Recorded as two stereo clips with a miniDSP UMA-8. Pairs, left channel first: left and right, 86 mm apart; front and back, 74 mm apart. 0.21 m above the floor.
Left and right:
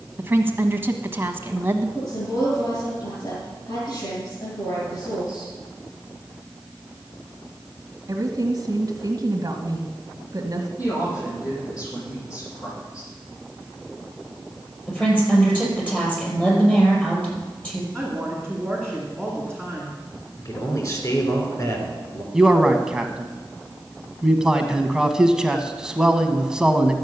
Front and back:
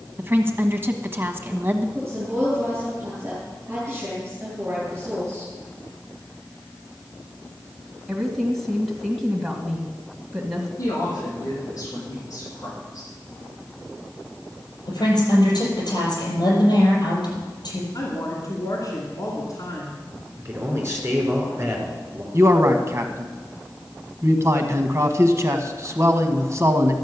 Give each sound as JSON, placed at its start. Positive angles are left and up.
{"t": 0.2, "sound": "a woman speaking", "azimuth_deg": -140, "distance_m": 1.3}
{"t": 1.9, "sound": "a woman speaking", "azimuth_deg": 130, "distance_m": 4.5}
{"t": 8.1, "sound": "a woman speaking", "azimuth_deg": -95, "distance_m": 1.8}
{"t": 10.8, "sound": "a woman speaking", "azimuth_deg": 45, "distance_m": 7.0}
{"t": 14.9, "sound": "a woman speaking", "azimuth_deg": 20, "distance_m": 6.0}
{"t": 17.9, "sound": "a woman speaking", "azimuth_deg": 10, "distance_m": 2.5}
{"t": 20.4, "sound": "a man speaking", "azimuth_deg": 130, "distance_m": 3.5}
{"t": 22.3, "sound": "a man speaking", "azimuth_deg": -165, "distance_m": 1.3}